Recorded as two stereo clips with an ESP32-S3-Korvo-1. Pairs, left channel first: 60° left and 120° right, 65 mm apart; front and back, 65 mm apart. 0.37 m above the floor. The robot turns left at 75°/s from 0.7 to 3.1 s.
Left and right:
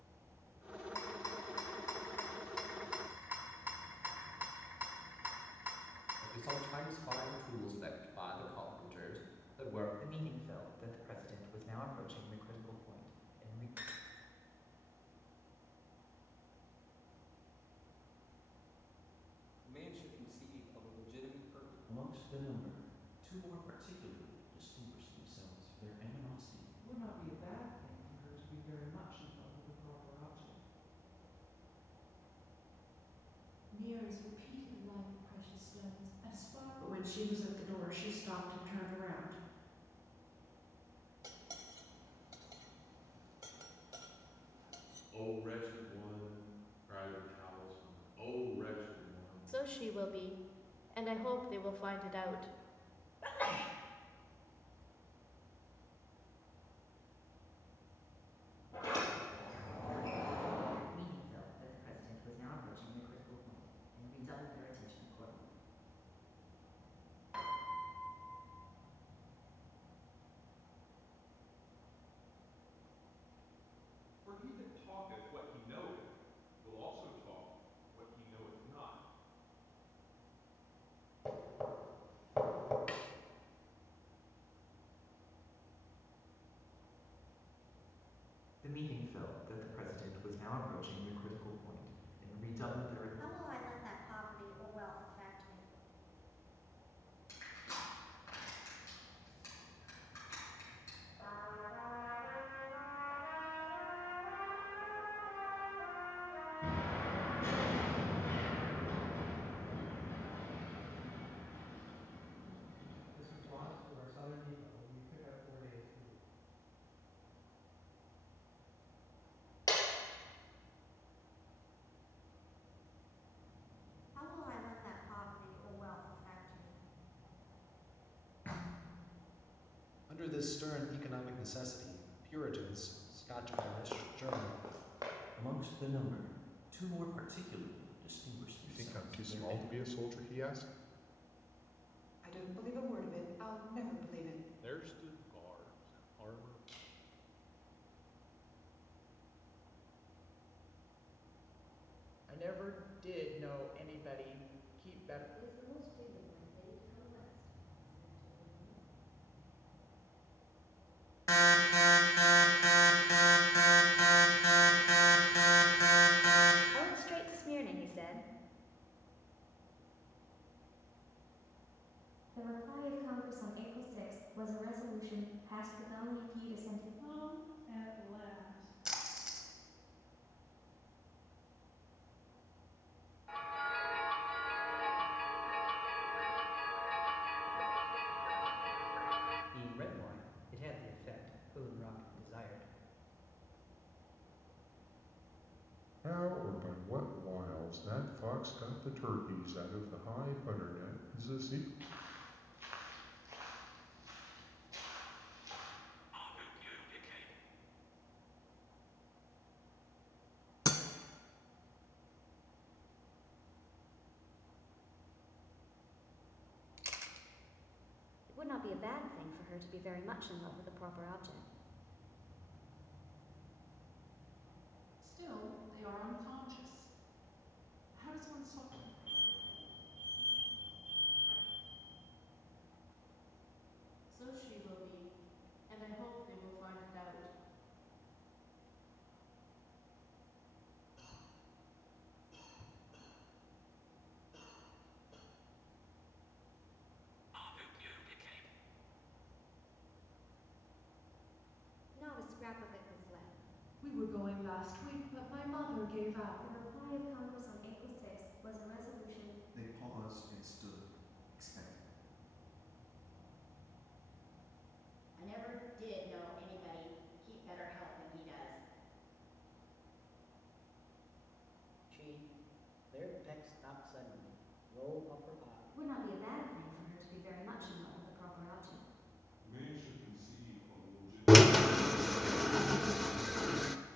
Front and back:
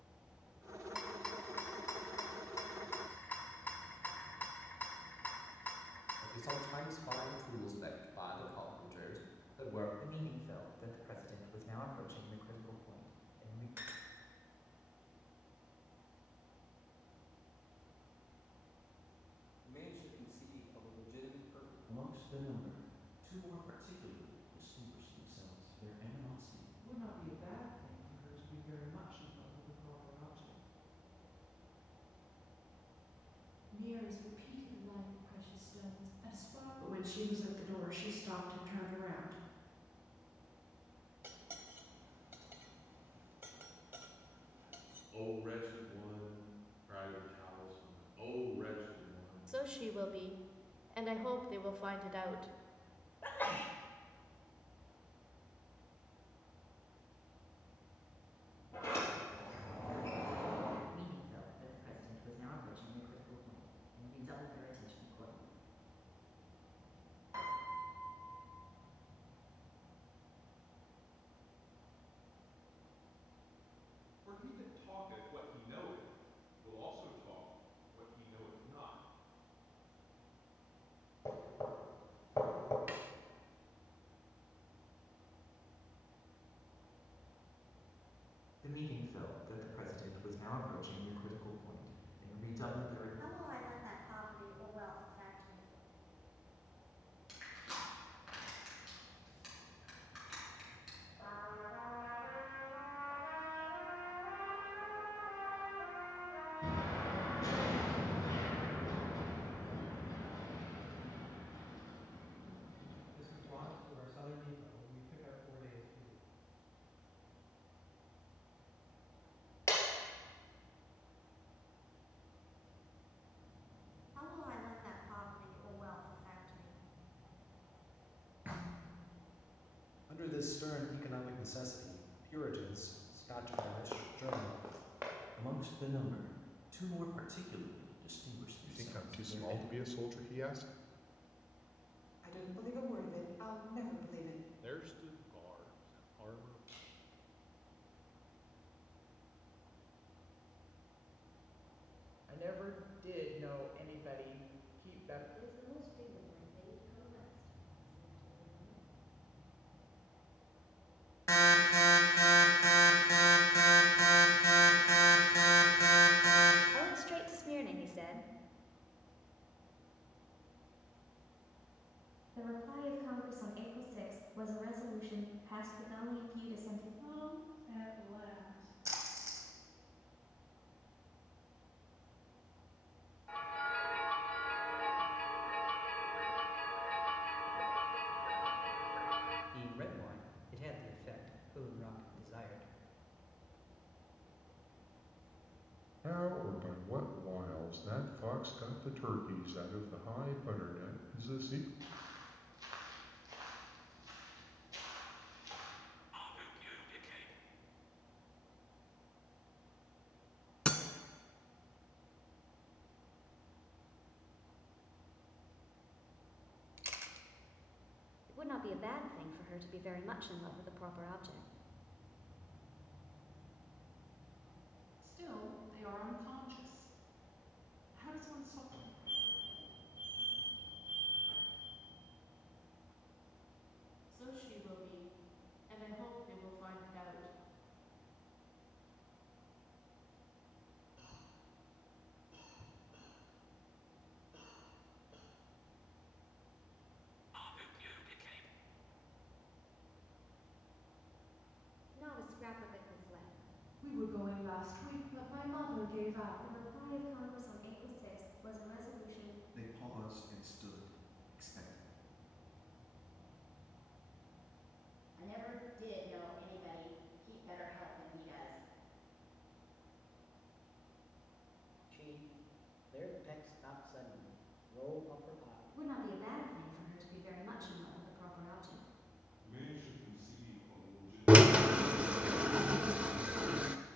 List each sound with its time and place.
0.9 s a rattle: 100° left, 1.4 m; by 7.2 s 60° right, 1.4 m
6.2 s a man speaking: 5° right, 2 m
10.0 s a man speaking: 5° right, 2 m
13.8 s a clink: 160° right, 0.9 m
19.6 s a man speaking: 25° right, 1.3 m
21.9 s a man speaking: 160° left, 1.7 m
26.8 s a woman speaking: 100° left, 4 m
33.7 s a woman speaking: 155° right, 4.5 m
36.8 s a woman speaking: 165° right, 4.5 m
41.2 s cutlery clinking: 130° right, 0.9 m
45.1 s a man speaking: 115° left, 5 m
49.5 s a woman speaking: 115° left, 1.0 m
53.2 s a sneeze: 20° left, 1.2 m
58.7 s a sliding door: 45° left, 4.5 m
60.9 s a man speaking: 115° left, 4 m
67.3 s a piano: 165° left, 2 m
74.2 s a man speaking: 175° right, 4 m
81.2 s knocking: 25° right, 1.8 m
82.9 s a snare drum: 125° left, 0.5 m
88.6 s a man speaking: 15° left, 2.5 m
93.2 s a woman speaking: 150° left, 2.5 m
97.3 s crushing: 95° left, 5.5 m
101.2 s a trumpet: 25° left, 5 m
106.6 s an explosion: 10° left, 3 m
113.2 s a man speaking: 100° right, 2 m
119.7 s breaking glass: 45° left, 2.5 m
124.2 s a woman speaking: 110° left, 2.5 m
128.4 s knocking: 120° left, 3.5 m
130.1 s a man speaking: 20° right, 1.7 m
133.5 s running footsteps: 175° right, 1.5 m; by 135.2 s 130° right, 3.5 m
135.4 s a man speaking: 160° right, 2 m
138.6 s a man speaking: 110° left, 1.0 m
142.2 s a woman speaking: 5° right, 2 m
144.6 s a man speaking: 120° left, 0.9 m
146.7 s a camera shutter: 145° left, 3 m
152.3 s a woman speaking: 160° left, 1.0 m
155.3 s a woman speaking: 80° left, 5.5 m
161.3 s an alarm: 35° left, 2 m
166.7 s a woman speaking: 105° left, 1.2 m
172.4 s a woman speaking: 135° right, 2.5 m
177.0 s a woman speaking: 155° left, 2.5 m
178.8 s a splash: 160° left, 1.4 m
183.3 s a bell: 15° right, 0.8 m
189.5 s a man speaking: 80° left, 1.6 m
196.0 s a man speaking: 135° right, 1.3 m
201.8 s footsteps: 175° left, 2 m; by 205.8 s 150° right, 4.5 m
206.1 s whispering: 75° left, 0.8 m
210.7 s breaking glass: 75° left, 0.6 m
216.8 s a camera shutter: 145° right, 0.6 m
218.3 s a woman speaking: 135° right, 1.0 m
225.0 s a woman speaking: 130° right, 2.5 m
228.7 s a fire alarm: straight behind, 3.5 m
234.1 s a woman speaking: 75° left, 3.5 m
241.0 s a cough: 145° left, 1.5 m
247.3 s whispering: 60° right, 0.9 m
251.9 s a woman speaking: 135° left, 1.0 m
253.8 s a woman speaking: 155° left, 3.5 m
256.4 s a woman speaking: 35° left, 3.5 m
259.5 s a man speaking: 120° right, 2 m
265.2 s a woman speaking: 140° left, 4.5 m
271.9 s a man speaking: 55° right, 1.4 m
275.7 s a woman speaking: 165° right, 3 m
279.4 s a man speaking: 125° right, 3.5 m
281.3 s a drill: 145° left, 0.6 m